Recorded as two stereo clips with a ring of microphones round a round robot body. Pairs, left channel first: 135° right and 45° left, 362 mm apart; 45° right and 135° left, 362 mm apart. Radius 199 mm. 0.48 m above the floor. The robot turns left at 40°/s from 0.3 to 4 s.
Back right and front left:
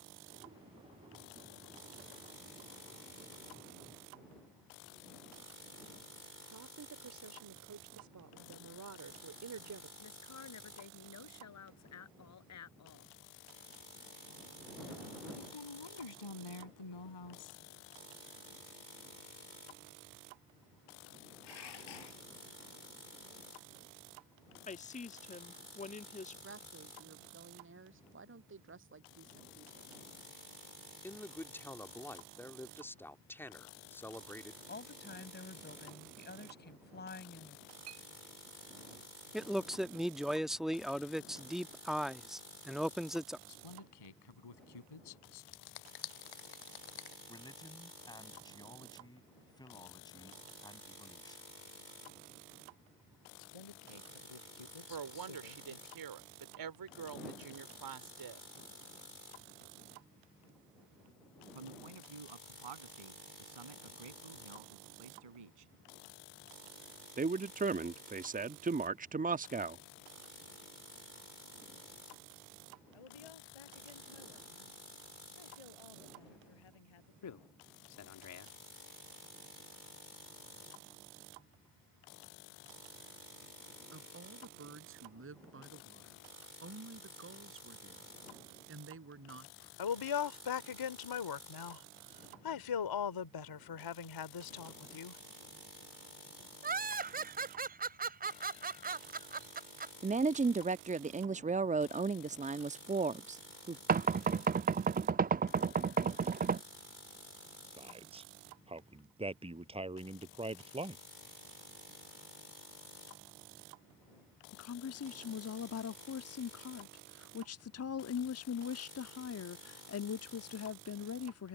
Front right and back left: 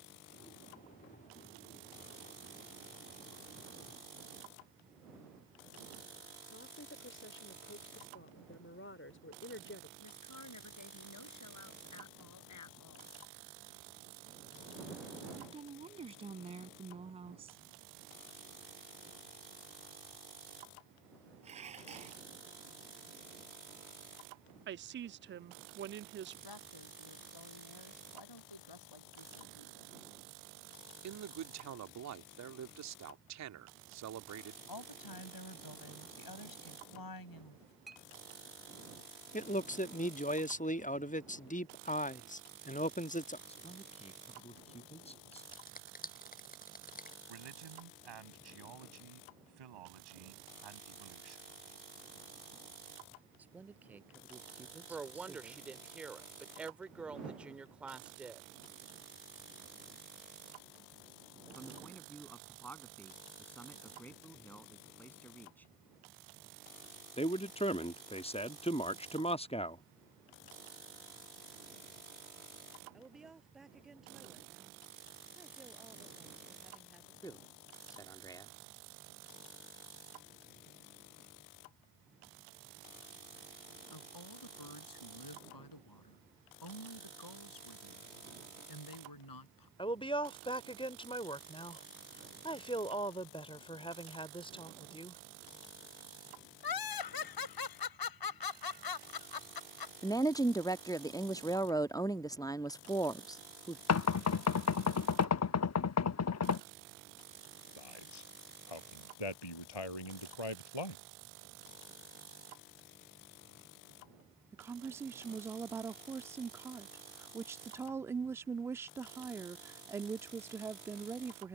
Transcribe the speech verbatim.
Softly the procession approached the spot where the marauders were energetic. This car never gave me no show-outs at all, at all. No wonders down there at the Morehouse. I seized him when in his rafters and billionaires. Why don't they dress like these? In the good town of Blythe, there lived a stout tanner, celebrated all the time they were building. The others came flying in. It looks at me joyously out of its deep eyes and opens its arms. Cupids. Religion and geology, philology and evolution. For a wonder she didn't hear it, but every girl in the junior class did. From the point of view of topography, the summit of Great Blue Hill is the place to reach. They were determined, they said, to march to Moscow. I will be off back again tomorrow. I feel all the same for having had... Really? said Andrea. Of all the birds who lived by the water, only the gulls were there, and they were not. I will be off back again to my work now. I feel all the better for having had this talk with you. The managing director of the English Railroad owning this line was Forbes, who... Besides, how can that be retiring into private life? The conversation was all about a horse and cart, which the tall Englishman wished to hire, and which was to have been ready for him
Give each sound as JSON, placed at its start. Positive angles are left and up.
{"t": 6.5, "sound": "a woman speaking", "azimuth_deg": 10}
{"t": 10.0, "sound": "a woman speaking", "azimuth_deg": -90}
{"t": 15.4, "sound": "a woman speaking", "azimuth_deg": -150}
{"t": 21.4, "sound": "dishes clattering", "azimuth_deg": -150}
{"t": 24.7, "sound": "a woman speaking", "azimuth_deg": 170}
{"t": 26.4, "sound": "a woman speaking", "azimuth_deg": -15}
{"t": 31.0, "sound": "a man speaking", "azimuth_deg": 145}
{"t": 34.7, "sound": "a woman speaking", "azimuth_deg": -70}
{"t": 37.9, "sound": "a clink", "azimuth_deg": 45}
{"t": 39.3, "sound": "a man speaking", "azimuth_deg": -40}
{"t": 43.5, "sound": "a man speaking", "azimuth_deg": -120}
{"t": 45.5, "sound": "a finger snap", "azimuth_deg": -110}
{"t": 47.3, "sound": "a man speaking", "azimuth_deg": 145}
{"t": 53.4, "sound": "a man speaking", "azimuth_deg": -140}
{"t": 54.9, "sound": "a woman speaking", "azimuth_deg": 50}
{"t": 61.5, "sound": "a man speaking", "azimuth_deg": 40}
{"t": 67.2, "sound": "a man speaking", "azimuth_deg": 10}
{"t": 72.9, "sound": "a woman speaking", "azimuth_deg": -135}
{"t": 77.2, "sound": "a man speaking", "azimuth_deg": -120}
{"t": 83.9, "sound": "a woman speaking", "azimuth_deg": -10}
{"t": 89.8, "sound": "a woman speaking", "azimuth_deg": -120}
{"t": 96.6, "sound": "laughter", "azimuth_deg": -20}
{"t": 100.0, "sound": "a woman speaking", "azimuth_deg": 20}
{"t": 103.9, "sound": "knocking", "azimuth_deg": -15}
{"t": 107.8, "sound": "a man speaking", "azimuth_deg": -30}
{"t": 114.5, "sound": "a woman speaking", "azimuth_deg": -145}